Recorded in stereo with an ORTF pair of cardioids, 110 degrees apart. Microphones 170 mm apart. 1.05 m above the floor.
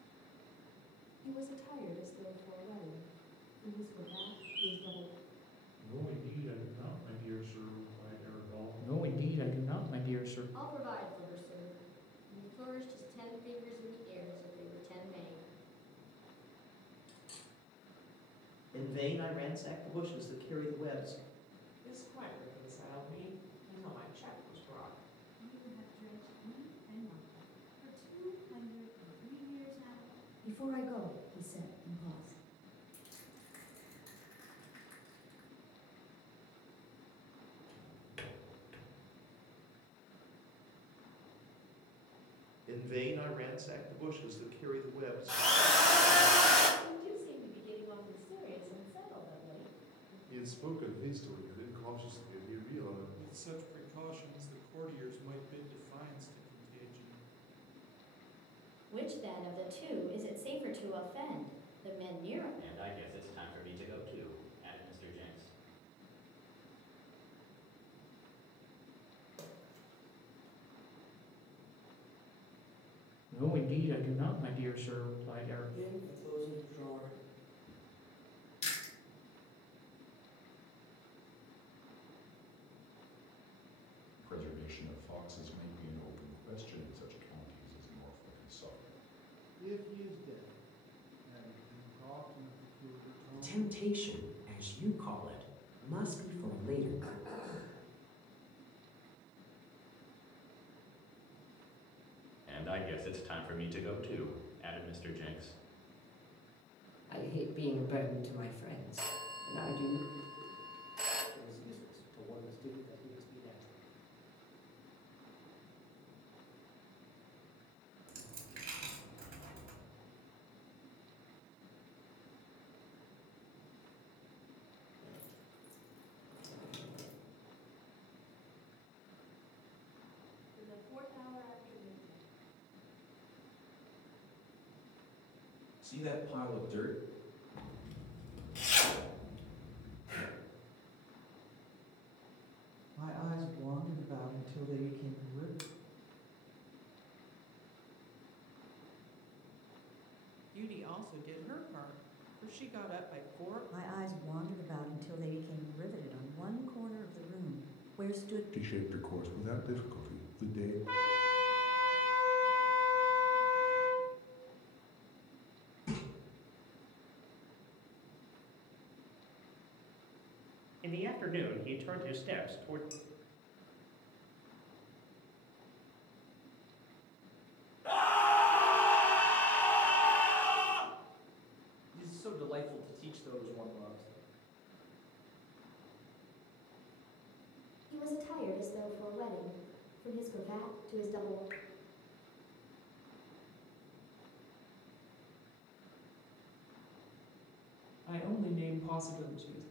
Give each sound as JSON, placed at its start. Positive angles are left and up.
{"t": 1.2, "sound": "a woman speaking", "azimuth_deg": 60, "distance_m": 0.6}
{"t": 4.1, "sound": "a bird", "azimuth_deg": -15, "distance_m": 1.0}
{"t": 5.8, "sound": "a man speaking", "azimuth_deg": -20, "distance_m": 0.9}
{"t": 8.8, "sound": "a man speaking", "azimuth_deg": 20, "distance_m": 0.6}
{"t": 10.5, "sound": "a woman speaking", "azimuth_deg": 0, "distance_m": 1.8}
{"t": 17.1, "sound": "cutlery clinking", "azimuth_deg": 35, "distance_m": 0.9}
{"t": 18.7, "sound": "a man speaking", "azimuth_deg": 30, "distance_m": 1.3}
{"t": 21.8, "sound": "a woman speaking", "azimuth_deg": 5, "distance_m": 1.4}
{"t": 25.4, "sound": "a woman speaking", "azimuth_deg": -10, "distance_m": 1.4}
{"t": 30.4, "sound": "a woman speaking", "azimuth_deg": 25, "distance_m": 1.5}
{"t": 32.9, "sound": "crushing", "azimuth_deg": 20, "distance_m": 1.7}
{"t": 37.7, "sound": "a drawer", "azimuth_deg": 0, "distance_m": 1.1}
{"t": 42.7, "sound": "a man speaking", "azimuth_deg": -55, "distance_m": 0.8}
{"t": 45.3, "sound": "a drill", "azimuth_deg": 5, "distance_m": 1.4}
{"t": 46.8, "sound": "a woman speaking", "azimuth_deg": 50, "distance_m": 1.3}
{"t": 50.3, "sound": "a man speaking", "azimuth_deg": -30, "distance_m": 0.9}
{"t": 53.2, "sound": "a man speaking", "azimuth_deg": -55, "distance_m": 0.8}
{"t": 58.9, "sound": "a woman speaking", "azimuth_deg": -35, "distance_m": 0.9}
{"t": 62.6, "sound": "a man speaking", "azimuth_deg": -40, "distance_m": 0.9}
{"t": 69.4, "sound": "a splash", "azimuth_deg": -20, "distance_m": 1.1}
{"t": 73.3, "sound": "a man speaking", "azimuth_deg": 15, "distance_m": 0.9}
{"t": 75.7, "sound": "a drawer", "azimuth_deg": 35, "distance_m": 1.7}
{"t": 78.6, "sound": "chewing", "azimuth_deg": 35, "distance_m": 1.5}
{"t": 84.2, "sound": "a man speaking", "azimuth_deg": 65, "distance_m": 1.2}
{"t": 89.6, "sound": "a man speaking", "azimuth_deg": -25, "distance_m": 0.5}
{"t": 93.3, "sound": "a woman speaking", "azimuth_deg": -10, "distance_m": 1.1}
{"t": 97.0, "sound": "throat clearing", "azimuth_deg": 5, "distance_m": 1.3}
{"t": 102.5, "sound": "a man speaking", "azimuth_deg": 5, "distance_m": 1.1}
{"t": 107.1, "sound": "a man speaking", "azimuth_deg": 40, "distance_m": 1.1}
{"t": 109.0, "sound": "a phone ringing", "azimuth_deg": -5, "distance_m": 0.9}
{"t": 111.3, "sound": "a man speaking", "azimuth_deg": 25, "distance_m": 1.0}
{"t": 118.1, "sound": "a dropped coin", "azimuth_deg": -65, "distance_m": 1.1}
{"t": 125.0, "sound": "dripping", "azimuth_deg": 40, "distance_m": 1.3}
{"t": 130.6, "sound": "a woman speaking", "azimuth_deg": 5, "distance_m": 1.8}
{"t": 135.8, "sound": "a man speaking", "azimuth_deg": 45, "distance_m": 1.4}
{"t": 137.6, "sound": "a zipper", "azimuth_deg": 50, "distance_m": 0.7}
{"t": 140.1, "sound": "breathing", "azimuth_deg": 60, "distance_m": 1.4}
{"t": 143.0, "sound": "a woman speaking", "azimuth_deg": -30, "distance_m": 0.6}
{"t": 145.6, "sound": "a finger snap", "azimuth_deg": 5, "distance_m": 0.6}
{"t": 150.5, "sound": "a woman speaking", "azimuth_deg": -50, "distance_m": 0.5}
{"t": 153.7, "sound": "a woman speaking", "azimuth_deg": -15, "distance_m": 0.6}
{"t": 158.5, "sound": "a man speaking", "azimuth_deg": 40, "distance_m": 0.6}
{"t": 160.9, "sound": "a trumpet", "azimuth_deg": -15, "distance_m": 0.8}
{"t": 165.9, "sound": "a splash", "azimuth_deg": 20, "distance_m": 1.3}
{"t": 170.8, "sound": "a man speaking", "azimuth_deg": -60, "distance_m": 0.7}
{"t": 172.9, "sound": "dishes clattering", "azimuth_deg": 30, "distance_m": 0.7}
{"t": 177.8, "sound": "a scream", "azimuth_deg": 10, "distance_m": 0.7}
{"t": 181.9, "sound": "a man speaking", "azimuth_deg": -5, "distance_m": 0.8}
{"t": 187.9, "sound": "a woman speaking", "azimuth_deg": 60, "distance_m": 1.1}
{"t": 191.5, "sound": "dripping", "azimuth_deg": 65, "distance_m": 0.7}
{"t": 198.1, "sound": "a woman speaking", "azimuth_deg": 40, "distance_m": 1.3}